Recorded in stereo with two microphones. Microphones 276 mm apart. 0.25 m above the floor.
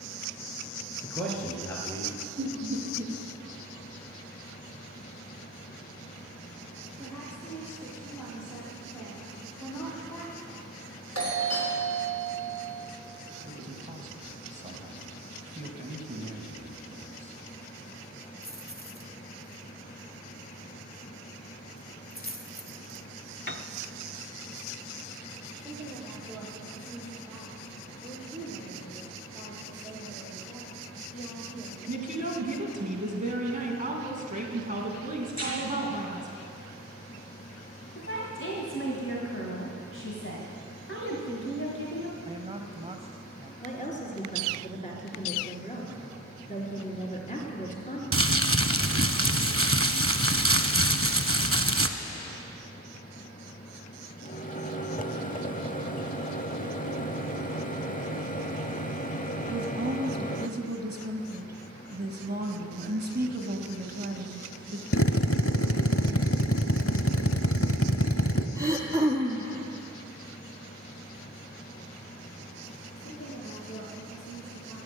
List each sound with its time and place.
1.0 s a man speaking: centre (ahead or behind), 3 m; by 2.1 s 10° left (ahead or behind), 4 m
2.4 s laughter: 25° right (ahead or behind), 4 m
7.0 s a woman speaking: 5° left (ahead or behind), 7 m
11.2 s a doorbell: 60° left (ahead or behind), 4 m
13.4 s a man speaking: 25° right (ahead or behind), 1.6 m
18.4 s keys jangling: 45° left (ahead or behind), 1.2 m
23.5 s a piano: 45° left (ahead or behind), 0.7 m
25.6 s a woman speaking: 5° right (ahead or behind), 5.5 m
31.9 s a woman speaking: 25° right (ahead or behind), 2.5 m
35.3 s tearing paper: 70° left (ahead or behind), 4.5 m
38.0 s a woman speaking: 45° left (ahead or behind), 1.7 m
42.2 s a woman speaking: 20° right (ahead or behind), 1.0 m
43.6 s a woman speaking: 25° left (ahead or behind), 3.5 m
48.1 s crumpling: 50° right (ahead or behind), 0.7 m
54.2 s a microwave: 30° left (ahead or behind), 0.7 m
59.5 s a woman speaking: 35° right (ahead or behind), 1.6 m
64.9 s a drill: 50° left (ahead or behind), 0.7 m
68.5 s throat clearing: 10° right (ahead or behind), 1.3 m
73.0 s a woman speaking: 50° left (ahead or behind), 5 m